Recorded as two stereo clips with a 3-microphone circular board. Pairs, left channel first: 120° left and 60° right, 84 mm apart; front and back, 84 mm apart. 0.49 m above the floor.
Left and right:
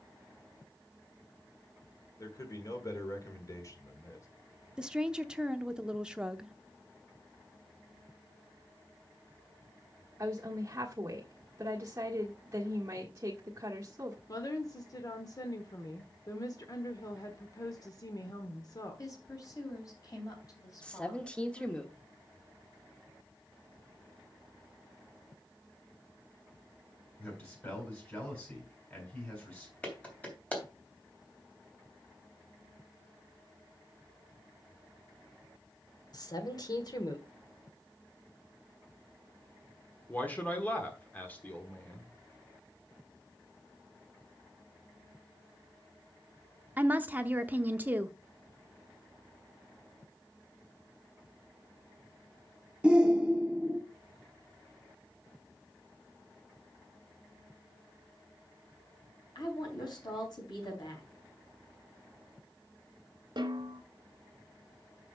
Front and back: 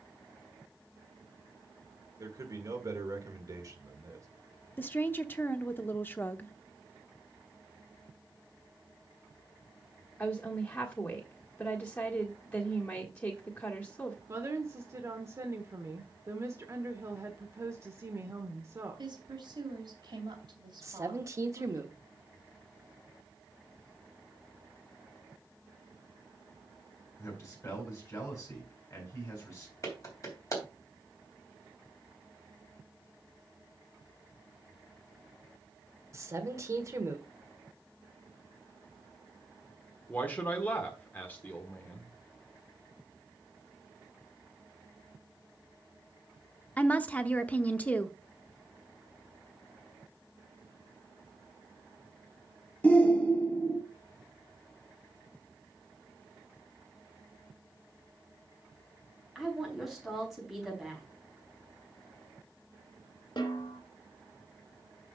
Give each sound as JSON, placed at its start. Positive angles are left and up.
{"t": 2.2, "sound": "a man speaking", "azimuth_deg": 150, "distance_m": 1.6}
{"t": 4.8, "sound": "a woman speaking", "azimuth_deg": 10, "distance_m": 0.7}
{"t": 10.2, "sound": "a woman speaking", "azimuth_deg": -35, "distance_m": 1.5}
{"t": 14.3, "sound": "a woman speaking", "azimuth_deg": 135, "distance_m": 1.0}
{"t": 19.0, "sound": "a woman speaking", "azimuth_deg": 160, "distance_m": 3.0}
{"t": 20.8, "sound": "a man speaking", "azimuth_deg": -175, "distance_m": 1.0}
{"t": 27.2, "sound": "a man speaking", "azimuth_deg": 55, "distance_m": 4.0}
{"t": 29.8, "sound": "a clap", "azimuth_deg": 50, "distance_m": 3.0}
{"t": 36.1, "sound": "a man speaking", "azimuth_deg": 135, "distance_m": 1.3}
{"t": 40.1, "sound": "a man speaking", "azimuth_deg": 60, "distance_m": 1.2}
{"t": 46.8, "sound": "a woman speaking", "azimuth_deg": -35, "distance_m": 0.7}
{"t": 52.8, "sound": "a shout", "azimuth_deg": -10, "distance_m": 1.0}
{"t": 59.4, "sound": "a woman speaking", "azimuth_deg": 90, "distance_m": 4.5}
{"t": 63.4, "sound": "a snare drum", "azimuth_deg": -30, "distance_m": 1.8}